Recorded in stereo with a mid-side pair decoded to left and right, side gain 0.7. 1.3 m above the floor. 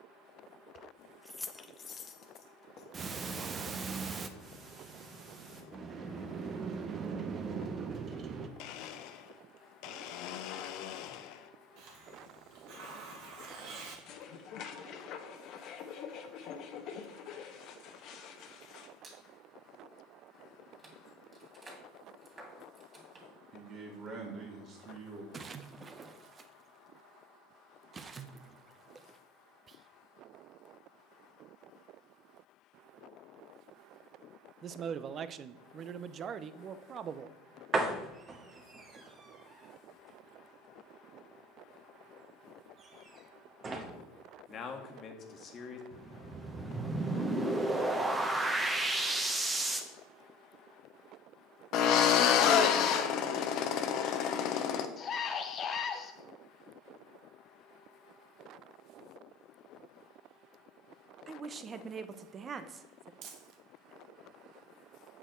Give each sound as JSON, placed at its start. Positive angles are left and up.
{"t": 0.8, "sound": "keys jangling", "azimuth_deg": -35, "distance_m": 0.6}
{"t": 2.9, "sound": "ticking", "azimuth_deg": -30, "distance_m": 0.8}
{"t": 4.4, "sound": "ticking", "azimuth_deg": -40, "distance_m": 1.8}
{"t": 5.7, "sound": "a sliding door", "azimuth_deg": -35, "distance_m": 0.9}
{"t": 8.6, "sound": "a blender", "azimuth_deg": 65, "distance_m": 0.7}
{"t": 11.8, "sound": "a hiss", "azimuth_deg": -60, "distance_m": 1.8}
{"t": 14.1, "sound": "dishes clattering", "azimuth_deg": 55, "distance_m": 1.0}
{"t": 19.0, "sound": "a squeak", "azimuth_deg": -25, "distance_m": 2.5}
{"t": 23.5, "sound": "a man speaking", "azimuth_deg": -40, "distance_m": 1.7}
{"t": 25.3, "sound": "a splash", "azimuth_deg": -30, "distance_m": 0.7}
{"t": 29.7, "sound": "whispering", "azimuth_deg": -30, "distance_m": 0.5}
{"t": 34.6, "sound": "a man speaking", "azimuth_deg": -40, "distance_m": 0.6}
{"t": 37.7, "sound": "a door slam", "azimuth_deg": -30, "distance_m": 1.5}
{"t": 44.5, "sound": "a man speaking", "azimuth_deg": 40, "distance_m": 1.5}
{"t": 45.9, "sound": "a whoosh", "azimuth_deg": -15, "distance_m": 1.2}
{"t": 51.7, "sound": "a drill", "azimuth_deg": 60, "distance_m": 0.9}
{"t": 55.0, "sound": "a scream", "azimuth_deg": 35, "distance_m": 0.7}
{"t": 61.3, "sound": "a woman speaking", "azimuth_deg": -30, "distance_m": 0.8}
{"t": 63.2, "sound": "crumpling", "azimuth_deg": -60, "distance_m": 1.3}